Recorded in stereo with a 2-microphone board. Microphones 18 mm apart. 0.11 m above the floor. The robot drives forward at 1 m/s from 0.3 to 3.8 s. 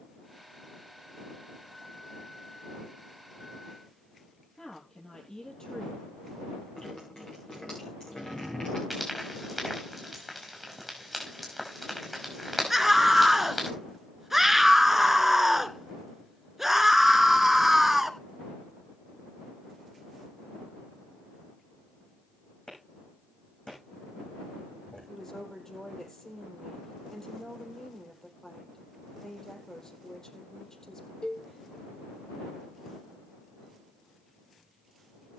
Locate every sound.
4.6 s a woman speaking: 40° left (ahead or behind), 3 m
6.8 s dripping: 50° left (ahead or behind), 5.5 m
8.9 s frying: 5° left (ahead or behind), 5 m
12.7 s a scream: 15° right (ahead or behind), 1.2 m
22.7 s a clap: 55° left (ahead or behind), 7.5 m
25.1 s a woman speaking: 35° left (ahead or behind), 3.5 m
31.2 s a cowbell: 50° left (ahead or behind), 1.2 m